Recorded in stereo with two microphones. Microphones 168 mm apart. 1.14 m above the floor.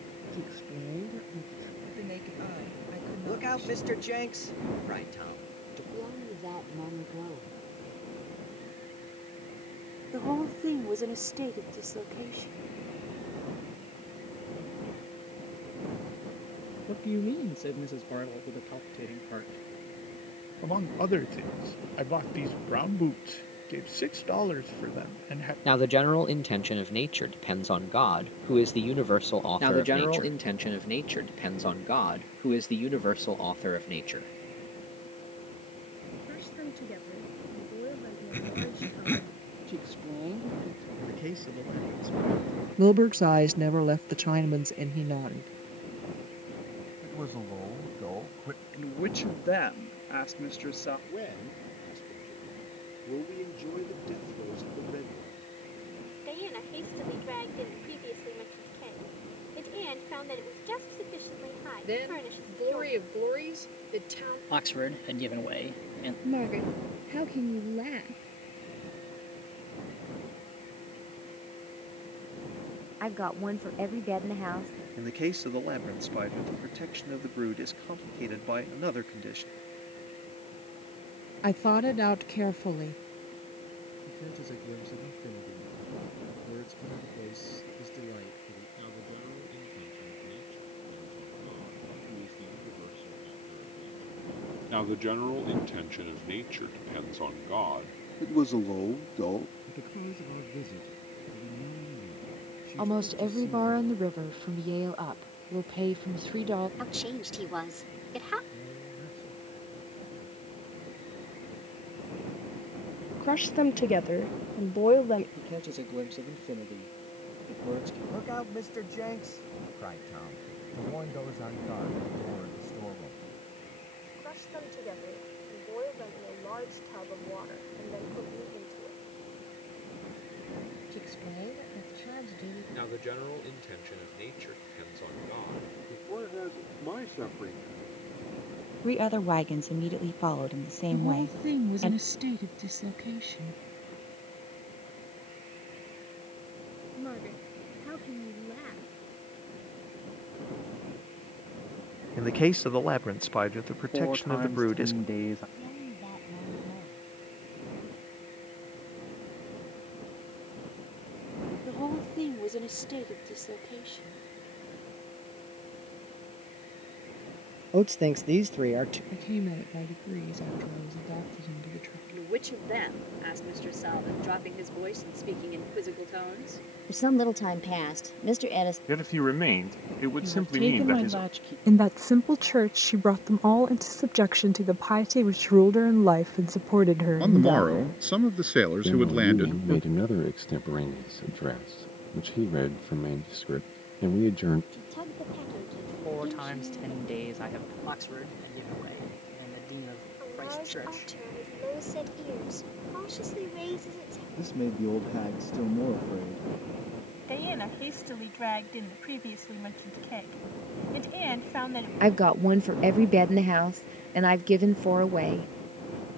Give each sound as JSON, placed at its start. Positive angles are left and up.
{"t": 0.3, "sound": "a woman speaking", "side_deg": -20}
{"t": 1.8, "sound": "a woman speaking", "side_deg": -75}
{"t": 3.2, "sound": "a man speaking", "side_deg": 70}
{"t": 5.9, "sound": "a woman speaking", "side_deg": -25}
{"t": 10.1, "sound": "a woman speaking", "side_deg": -15}
{"t": 16.9, "sound": "a man speaking", "side_deg": 70}
{"t": 20.6, "sound": "a man speaking", "side_deg": 55}
{"t": 25.6, "sound": "a man speaking", "side_deg": 40}
{"t": 29.6, "sound": "a man speaking", "side_deg": 50}
{"t": 36.2, "sound": "a woman speaking", "side_deg": 70}
{"t": 38.3, "sound": "a zipper", "side_deg": 10}
{"t": 39.7, "sound": "a woman speaking", "side_deg": -35}
{"t": 41.0, "sound": "a man speaking", "side_deg": -50}
{"t": 42.8, "sound": "a woman speaking", "side_deg": -55}
{"t": 47.0, "sound": "a man speaking", "side_deg": -15}
{"t": 48.7, "sound": "a woman speaking", "side_deg": 70}
{"t": 51.1, "sound": "a man speaking", "side_deg": 60}
{"t": 56.2, "sound": "a woman speaking", "side_deg": 10}
{"t": 61.8, "sound": "a woman speaking", "side_deg": -75}
{"t": 64.5, "sound": "a man speaking", "side_deg": 60}
{"t": 66.2, "sound": "a woman speaking", "side_deg": -55}
{"t": 73.0, "sound": "a woman speaking", "side_deg": -15}
{"t": 75.0, "sound": "a man speaking", "side_deg": -80}
{"t": 81.4, "sound": "a woman speaking", "side_deg": 65}
{"t": 84.1, "sound": "a man speaking", "side_deg": 75}
{"t": 88.8, "sound": "a man speaking", "side_deg": -40}
{"t": 94.7, "sound": "a man speaking", "side_deg": -50}
{"t": 98.2, "sound": "a man speaking", "side_deg": 40}
{"t": 99.7, "sound": "a woman speaking", "side_deg": 65}
{"t": 102.8, "sound": "a woman speaking", "side_deg": -30}
{"t": 106.8, "sound": "a woman speaking", "side_deg": 0}
{"t": 108.5, "sound": "a man speaking", "side_deg": 80}
{"t": 113.2, "sound": "a woman speaking", "side_deg": 50}
{"t": 115.4, "sound": "a man speaking", "side_deg": -35}
{"t": 118.1, "sound": "a man speaking", "side_deg": 20}
{"t": 124.2, "sound": "a woman speaking", "side_deg": 20}
{"t": 130.9, "sound": "a woman speaking", "side_deg": 80}
{"t": 132.7, "sound": "a man speaking", "side_deg": 75}
{"t": 136.1, "sound": "a man speaking", "side_deg": 15}
{"t": 138.8, "sound": "a woman speaking", "side_deg": 35}
{"t": 140.9, "sound": "a woman speaking", "side_deg": -85}
{"t": 147.0, "sound": "a woman speaking", "side_deg": 5}
{"t": 152.2, "sound": "a man speaking", "side_deg": 10}
{"t": 153.9, "sound": "a man speaking", "side_deg": 15}
{"t": 155.6, "sound": "a woman speaking", "side_deg": 40}
{"t": 161.7, "sound": "a woman speaking", "side_deg": 35}
{"t": 167.7, "sound": "a man speaking", "side_deg": -45}
{"t": 169.1, "sound": "a woman speaking", "side_deg": 75}
{"t": 172.1, "sound": "a woman speaking", "side_deg": -70}
{"t": 176.9, "sound": "a woman speaking", "side_deg": 45}
{"t": 178.9, "sound": "a man speaking", "side_deg": 20}
{"t": 180.2, "sound": "a woman speaking", "side_deg": -35}
{"t": 181.7, "sound": "a woman speaking", "side_deg": -20}
{"t": 187.2, "sound": "a man speaking", "side_deg": -5}
{"t": 188.8, "sound": "a man speaking", "side_deg": 30}
{"t": 194.7, "sound": "a woman speaking", "side_deg": 35}
{"t": 196.1, "sound": "a man speaking", "side_deg": 5}
{"t": 197.8, "sound": "a man speaking", "side_deg": 20}
{"t": 200.2, "sound": "a woman speaking", "side_deg": 0}
{"t": 204.4, "sound": "a man speaking", "side_deg": 45}
{"t": 207.3, "sound": "a woman speaking", "side_deg": 15}
{"t": 212.0, "sound": "a woman speaking", "side_deg": -50}